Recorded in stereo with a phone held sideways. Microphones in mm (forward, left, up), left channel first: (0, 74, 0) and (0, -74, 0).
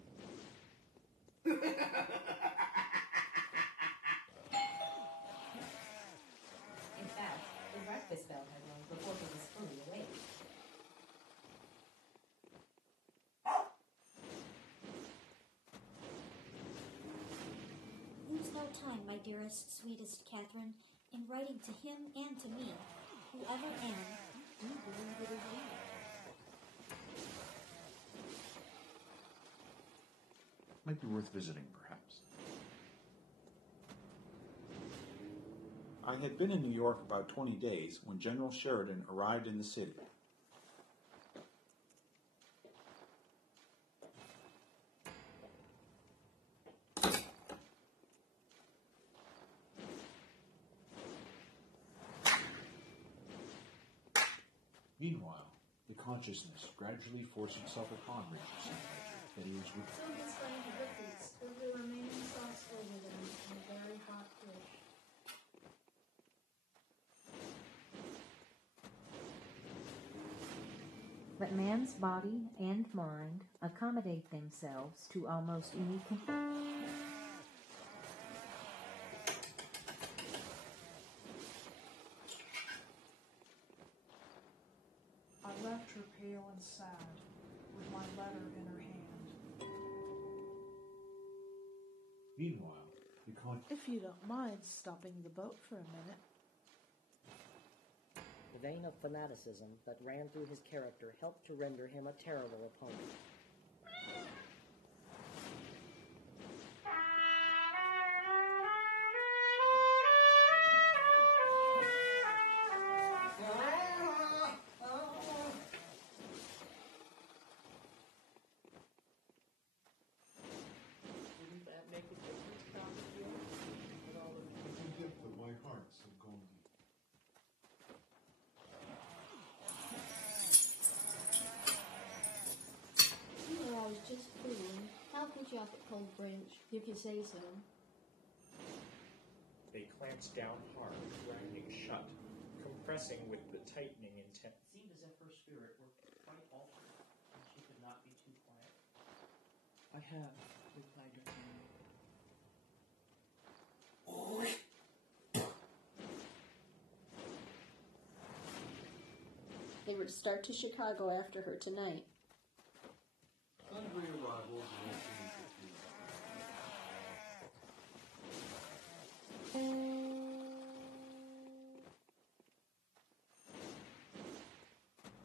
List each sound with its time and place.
1.4 s laughter: 75° right (ahead or behind), 0.7 m
4.4 s a doorbell: 80° left, 1.5 m
7.0 s a woman speaking: 35° left (ahead or behind), 4 m
13.4 s a dog barking: 20° right (ahead or behind), 1.5 m
18.2 s a woman speaking: 35° right (ahead or behind), 1.0 m
24.3 s a woman speaking: 75° right (ahead or behind), 2.5 m
30.9 s a man speaking: 10° left (ahead or behind), 0.8 m
36.0 s a man speaking: 35° left (ahead or behind), 0.9 m
40.0 s footsteps: 25° right (ahead or behind), 1.6 m; by 46.8 s 60° left (ahead or behind), 4.5 m
47.0 s tearing paper: 15° left (ahead or behind), 1.0 m
52.2 s a crack: 25° right (ahead or behind), 0.6 m
55.0 s a man speaking: 35° right (ahead or behind), 1.1 m
59.9 s a woman speaking: 55° left (ahead or behind), 4.5 m
61.4 s a woman speaking: 45° left (ahead or behind), 5 m
65.3 s a rattle: 40° right (ahead or behind), 3 m
71.4 s a woman speaking: 15° right (ahead or behind), 0.6 m
76.3 s a piano: centre (ahead or behind), 0.9 m
79.1 s a crack: 80° right, 2.5 m
85.4 s a woman speaking: 10° left (ahead or behind), 2 m
89.6 s a clink: 35° left (ahead or behind), 0.5 m
92.4 s a man speaking: 65° right (ahead or behind), 0.9 m
93.7 s a woman speaking: 10° left (ahead or behind), 0.8 m
98.5 s a man speaking: 65° left (ahead or behind), 0.6 m
103.8 s a cat meowing: 5° left (ahead or behind), 1.5 m
106.8 s a trumpet: 55° right (ahead or behind), 2 m
113.4 s crying: 50° left (ahead or behind), 5 m
115.7 s a cupboard door: 85° left, 1.2 m
121.4 s a woman speaking: 60° right (ahead or behind), 1.3 m
124.6 s a man speaking: 45° left (ahead or behind), 5 m
129.7 s keys jangling: 20° right (ahead or behind), 1.0 m
133.5 s a woman speaking: 35° left (ahead or behind), 1.4 m
139.7 s a man speaking: 75° left (ahead or behind), 1.2 m
144.6 s a man speaking: 55° left (ahead or behind), 3 m
149.9 s a woman speaking: 75° left (ahead or behind), 0.9 m
154.1 s throat clearing: 55° left (ahead or behind), 1.8 m
159.9 s a woman speaking: 30° left (ahead or behind), 0.8 m
163.7 s a man speaking: 35° left (ahead or behind), 4 m
169.5 s a guitar: 55° right (ahead or behind), 0.6 m